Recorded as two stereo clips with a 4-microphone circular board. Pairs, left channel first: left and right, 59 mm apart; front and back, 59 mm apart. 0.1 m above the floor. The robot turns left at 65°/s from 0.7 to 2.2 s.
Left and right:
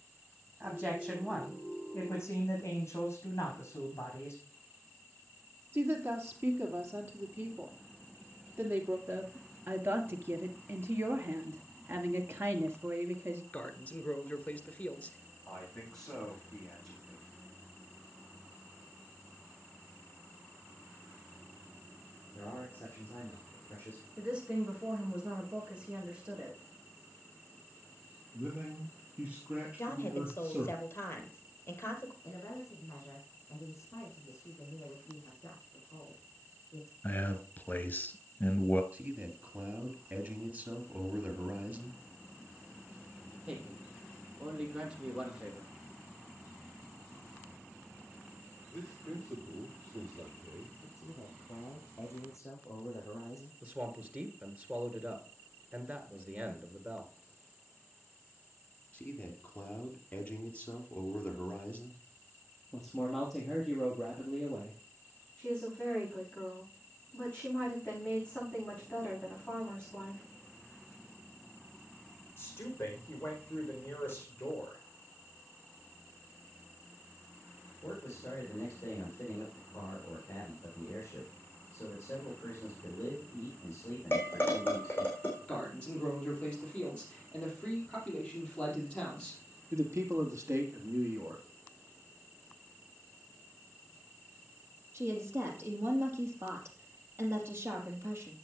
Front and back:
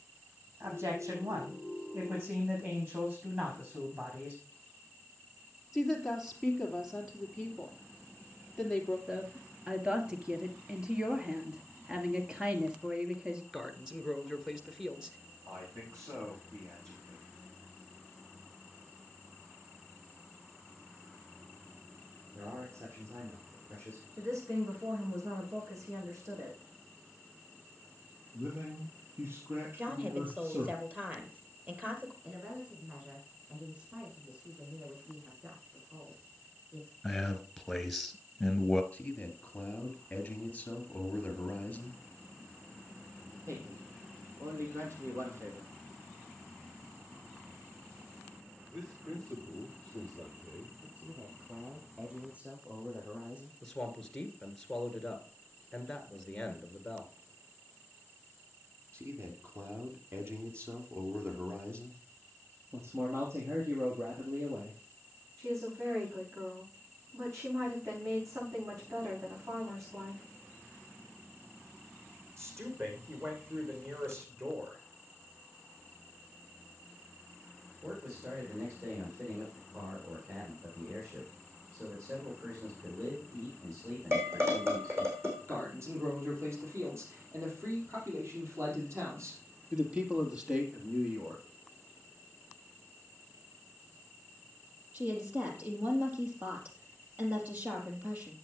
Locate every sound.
0.6 s a man speaking: 130° right, 5 m; by 4.4 s 130° left, 5 m
5.7 s a woman speaking: 100° right, 2.5 m
9.1 s a woman speaking: 110° right, 1.6 m
13.5 s a man speaking: 115° left, 1.1 m
15.4 s a man speaking: 170° left, 7.5 m
22.3 s a man speaking: 150° left, 3.5 m
24.2 s a woman speaking: 160° right, 5.5 m
28.3 s a man speaking: 155° right, 2.5 m
29.8 s a woman speaking: 130° left, 2 m
32.2 s a woman speaking: 120° left, 4.5 m
37.0 s a man speaking: 95° left, 1.3 m
38.9 s a man speaking: 50° right, 2 m
43.5 s a man speaking: 160° right, 4 m
48.7 s a man speaking: 170° left, 8.5 m
51.0 s a man speaking: 120° left, 5 m
53.6 s a man speaking: 75° right, 1.8 m
58.9 s a man speaking: 155° left, 2 m
62.7 s a man speaking: straight behind, 2 m
65.4 s a woman speaking: 165° left, 7.5 m
72.4 s a man speaking: 145° left, 5 m
77.8 s a man speaking: 145° left, 5 m
84.1 s dishes clattering: 145° left, 4 m
85.5 s a man speaking: 160° left, 3.5 m
89.7 s a man speaking: 115° right, 2.5 m
94.9 s a woman speaking: 130° right, 3.5 m